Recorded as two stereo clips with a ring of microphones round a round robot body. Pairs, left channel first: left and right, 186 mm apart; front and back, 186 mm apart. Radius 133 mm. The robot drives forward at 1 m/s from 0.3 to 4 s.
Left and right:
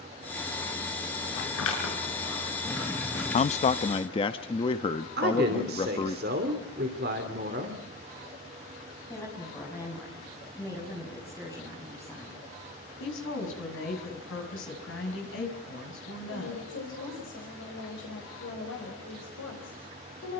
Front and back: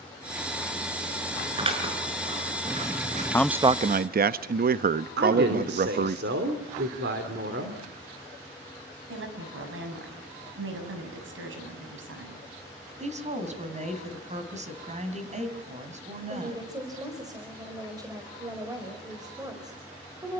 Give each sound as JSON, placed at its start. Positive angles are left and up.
{"t": 1.6, "sound": "scissors", "azimuth_deg": 120, "distance_m": 6.5}
{"t": 3.3, "sound": "a man speaking", "azimuth_deg": 70, "distance_m": 0.5}
{"t": 5.2, "sound": "a woman speaking", "azimuth_deg": -135, "distance_m": 3.0}
{"t": 9.1, "sound": "a woman speaking", "azimuth_deg": 170, "distance_m": 7.5}
{"t": 13.0, "sound": "a woman speaking", "azimuth_deg": 130, "distance_m": 5.0}
{"t": 16.3, "sound": "a woman speaking", "azimuth_deg": 110, "distance_m": 4.5}